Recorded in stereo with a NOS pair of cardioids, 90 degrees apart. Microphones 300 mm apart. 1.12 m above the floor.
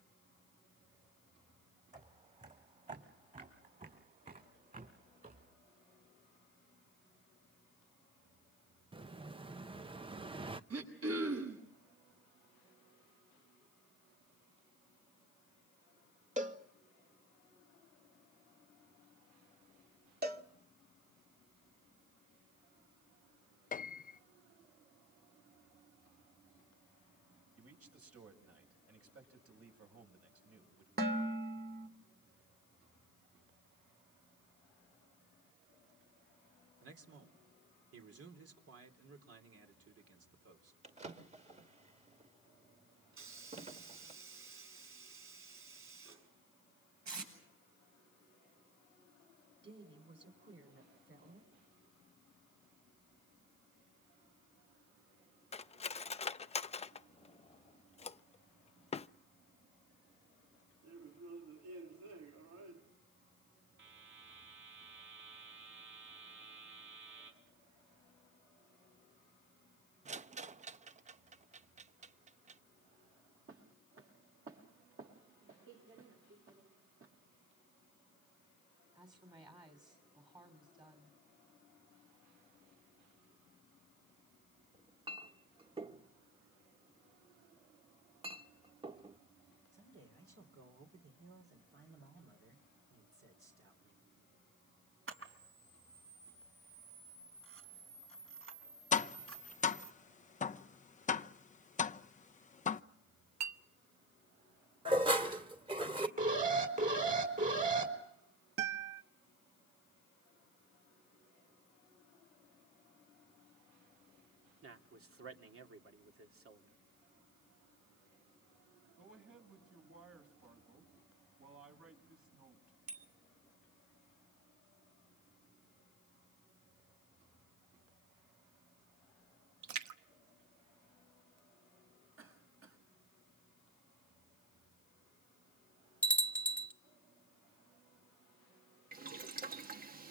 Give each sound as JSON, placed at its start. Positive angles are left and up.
{"t": 1.9, "sound": "footsteps", "azimuth_deg": -25, "distance_m": 4.5}
{"t": 8.9, "sound": "an explosion", "azimuth_deg": -20, "distance_m": 0.8}
{"t": 10.7, "sound": "throat clearing", "azimuth_deg": -55, "distance_m": 9.0}
{"t": 16.4, "sound": "a cowbell", "azimuth_deg": -25, "distance_m": 2.0}
{"t": 20.2, "sound": "a cowbell", "azimuth_deg": -30, "distance_m": 1.9}
{"t": 23.7, "sound": "a piano", "azimuth_deg": 30, "distance_m": 0.5}
{"t": 27.6, "sound": "a man speaking", "azimuth_deg": -50, "distance_m": 8.0}
{"t": 31.0, "sound": "dishes clattering", "azimuth_deg": -30, "distance_m": 2.5}
{"t": 36.8, "sound": "a man speaking", "azimuth_deg": -50, "distance_m": 3.5}
{"t": 40.8, "sound": "a drawer", "azimuth_deg": -25, "distance_m": 2.5}
{"t": 43.1, "sound": "a hiss", "azimuth_deg": -45, "distance_m": 7.0}
{"t": 47.0, "sound": "tape being pulled", "azimuth_deg": -65, "distance_m": 9.5}
{"t": 49.6, "sound": "a woman speaking", "azimuth_deg": -40, "distance_m": 8.0}
{"t": 55.5, "sound": "cutlery clinking", "azimuth_deg": 20, "distance_m": 0.5}
{"t": 60.8, "sound": "a man speaking", "azimuth_deg": -65, "distance_m": 3.0}
{"t": 63.8, "sound": "a buzzer", "azimuth_deg": -40, "distance_m": 5.0}
{"t": 70.0, "sound": "a rattle", "azimuth_deg": -25, "distance_m": 0.7}
{"t": 73.5, "sound": "footsteps", "azimuth_deg": -45, "distance_m": 8.0}
{"t": 79.0, "sound": "a woman speaking", "azimuth_deg": -15, "distance_m": 3.0}
{"t": 84.7, "sound": "a clink", "azimuth_deg": -20, "distance_m": 1.6}
{"t": 89.7, "sound": "a man speaking", "azimuth_deg": -50, "distance_m": 3.5}
{"t": 95.1, "sound": "a camera shutter", "azimuth_deg": -45, "distance_m": 4.0}
{"t": 98.9, "sound": "tapping", "azimuth_deg": 25, "distance_m": 0.7}
{"t": 103.4, "sound": "a clink", "azimuth_deg": -60, "distance_m": 1.2}
{"t": 104.8, "sound": "dishes clattering", "azimuth_deg": -20, "distance_m": 2.5}
{"t": 106.2, "sound": "an alarm", "azimuth_deg": -25, "distance_m": 5.5}
{"t": 108.6, "sound": "a guitar", "azimuth_deg": -45, "distance_m": 1.5}
{"t": 114.6, "sound": "a man speaking", "azimuth_deg": -45, "distance_m": 2.5}
{"t": 119.0, "sound": "a man speaking", "azimuth_deg": -50, "distance_m": 6.0}
{"t": 122.9, "sound": "a bicycle bell", "azimuth_deg": -50, "distance_m": 2.0}
{"t": 129.6, "sound": "a splash", "azimuth_deg": -65, "distance_m": 1.3}
{"t": 132.2, "sound": "a cough", "azimuth_deg": -45, "distance_m": 7.5}
{"t": 136.0, "sound": "a bell", "azimuth_deg": 5, "distance_m": 1.0}
{"t": 138.9, "sound": "boiling", "azimuth_deg": -30, "distance_m": 1.3}